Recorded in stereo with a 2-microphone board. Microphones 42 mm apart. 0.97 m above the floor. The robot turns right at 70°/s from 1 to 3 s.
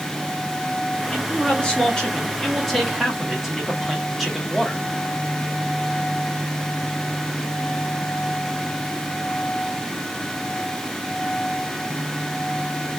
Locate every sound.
1.1 s a man speaking: 15° left (ahead or behind), 0.8 m; by 4.8 s 5° right (ahead or behind), 0.8 m